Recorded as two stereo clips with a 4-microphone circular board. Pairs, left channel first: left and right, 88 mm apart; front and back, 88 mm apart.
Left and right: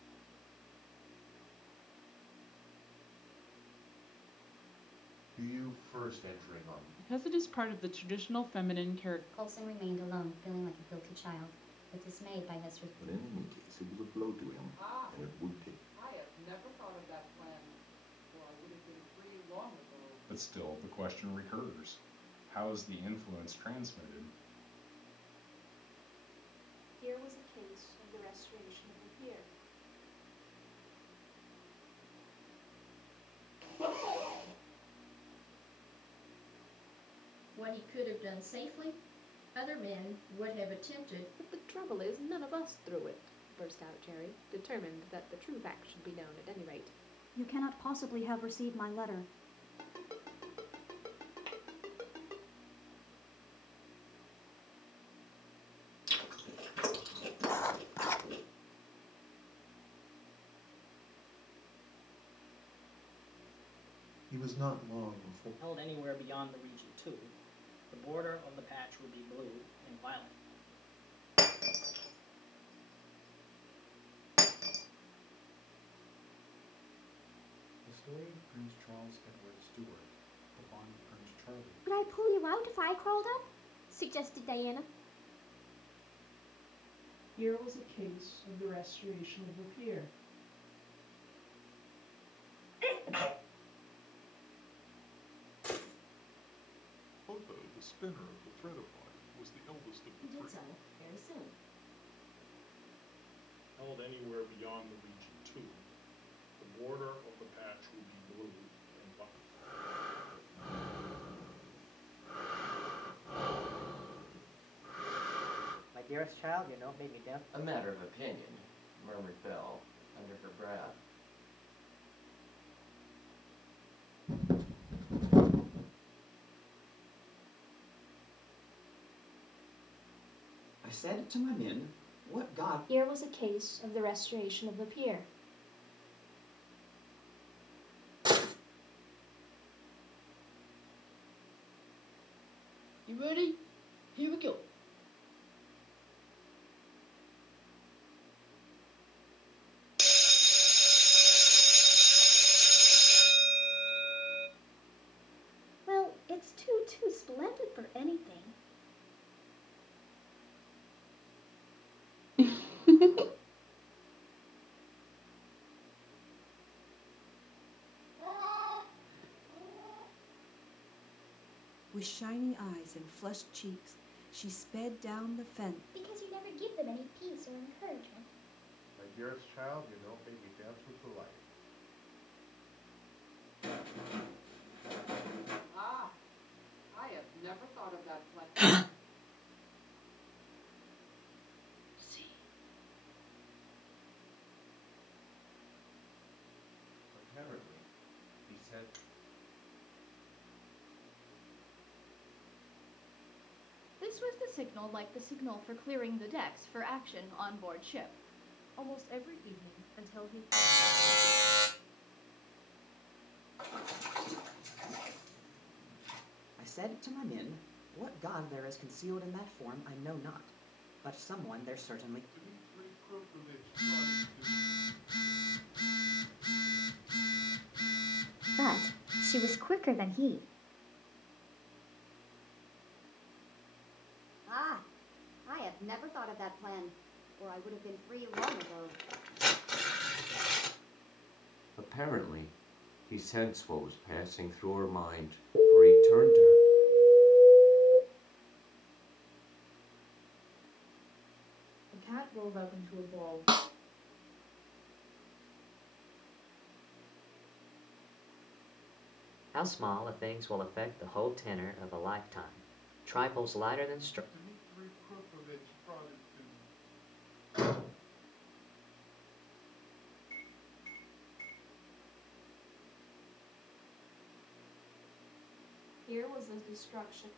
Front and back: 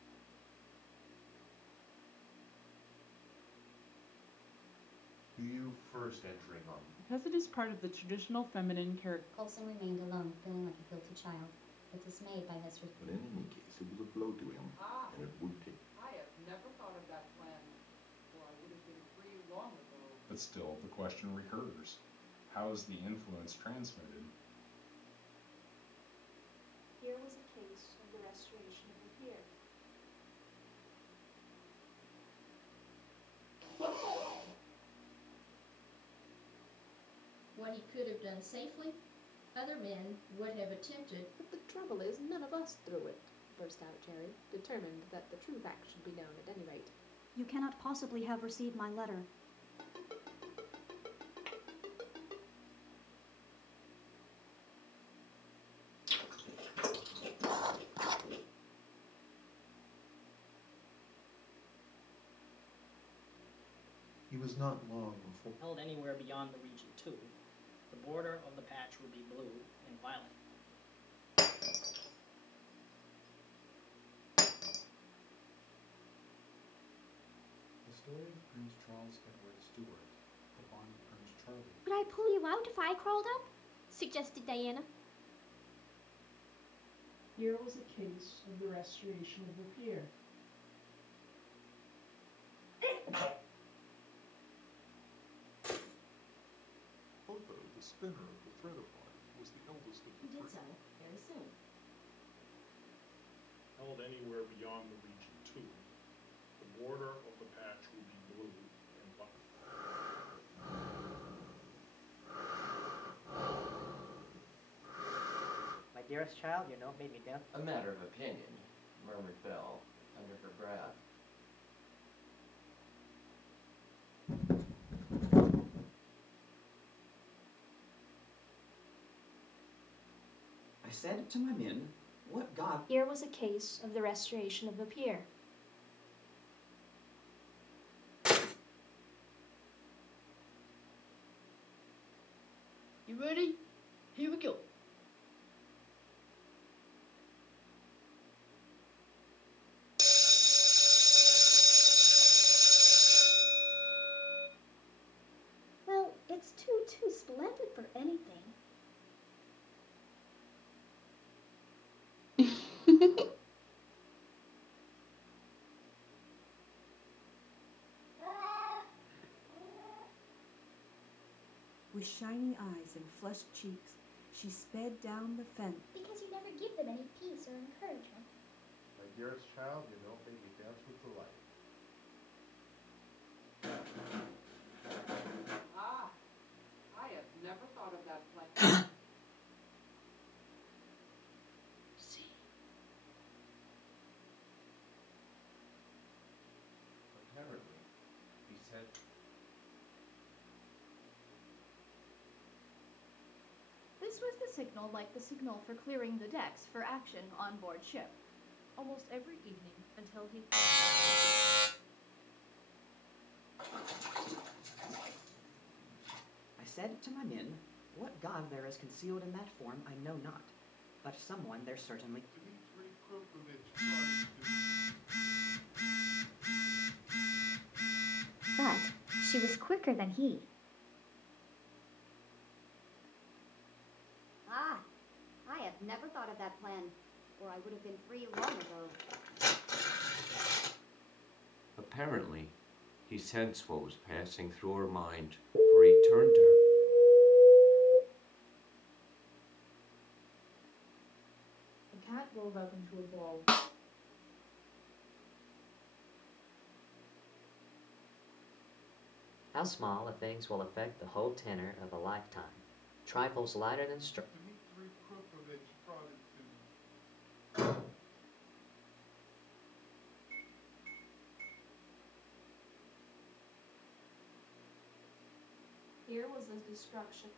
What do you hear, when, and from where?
5.4 s a man speaking: 50° right, 3 m; by 6.9 s 85° right, 2.5 m
7.0 s a woman speaking: 20° left, 0.7 m
9.3 s a woman speaking: 160° right, 1.9 m
13.0 s a man speaking: 65° right, 1.7 m
14.7 s a woman speaking: 110° right, 2 m
20.3 s a man speaking: 40° right, 2.5 m
27.0 s a woman speaking: 135° right, 2.5 m
33.6 s a zipper: 155° right, 3 m
37.6 s a woman speaking: 150° right, 4.5 m
41.4 s a woman speaking: 15° right, 1.1 m
47.4 s a woman speaking: 85° left, 0.7 m
49.8 s a ringtone: 140° right, 1.7 m
51.5 s tapping: 100° right, 2 m
56.1 s chewing: 135° right, 4.5 m
57.4 s writing: 155° left, 0.6 m
64.3 s a man speaking: 75° right, 2 m
65.6 s a man speaking: 70° right, 1.5 m
71.4 s breaking glass: 40° right, 1.0 m
77.9 s a man speaking: 30° right, 1.9 m
81.9 s a woman speaking: 80° left, 0.8 m
87.4 s a woman speaking: 155° right, 4 m
92.8 s a sneeze: 155° right, 2 m
95.6 s a gunshot: 45° left, 1.3 m
97.3 s a man speaking: 165° left, 1.0 m
100.2 s a woman speaking: 135° right, 4 m
103.8 s a man speaking: 55° right, 2 m
109.3 s breathing: 175° left, 1.3 m
115.9 s a man speaking: 65° right, 1.0 m
117.5 s a woman speaking: 125° right, 3 m
124.3 s breathing: 55° right, 1.0 m
130.8 s a man speaking: 110° right, 3.5 m
132.9 s a woman speaking: 90° right, 1.5 m
138.2 s a gunshot: 100° right, 0.8 m
143.1 s a child speaking: 80° right, 1.5 m
150.0 s a bell: 175° right, 0.6 m
155.9 s a woman speaking: 10° right, 1.1 m
162.4 s a giggle: 90° right, 0.6 m
168.2 s a cat meowing: 115° right, 0.7 m
171.9 s a woman speaking: straight ahead, 0.8 m
175.9 s a woman speaking: 45° right, 2.5 m
179.0 s a man speaking: 140° right, 2.5 m
183.6 s a rattle: 105° right, 4 m
185.7 s a woman speaking: 115° right, 5 m
188.6 s a gasp: 15° right, 0.6 m
192.0 s whispering: 25° left, 1.1 m
197.1 s a man speaking: 135° right, 3.5 m
198.9 s a finger snap: 135° right, 4.5 m
204.0 s a woman speaking: 30° right, 1.0 m
208.8 s a woman speaking: 120° left, 1.0 m
210.5 s a buzzer: 115° right, 1.7 m
213.6 s a splash: 130° right, 3.5 m
216.6 s a man speaking: 65° right, 1.0 m
222.3 s a man speaking: 100° right, 3 m
223.6 s a phone buzzing: 60° left, 0.8 m
228.6 s a woman speaking: 125° right, 0.8 m
234.5 s a woman speaking: 125° right, 0.9 m
238.3 s tearing paper: 5° right, 1.3 m
241.8 s a man speaking: 85° left, 1.3 m
245.6 s an alarm: 155° right, 3.5 m
251.9 s a woman speaking: 40° right, 1.5 m
253.5 s a snare drum: 75° right, 0.7 m
259.5 s a man speaking: 25° right, 1.3 m
264.3 s a man speaking: 125° right, 3 m
267.5 s a door slam: 120° right, 4 m
270.3 s a microwave: 125° right, 4.5 m
276.1 s a woman speaking: 130° right, 3.5 m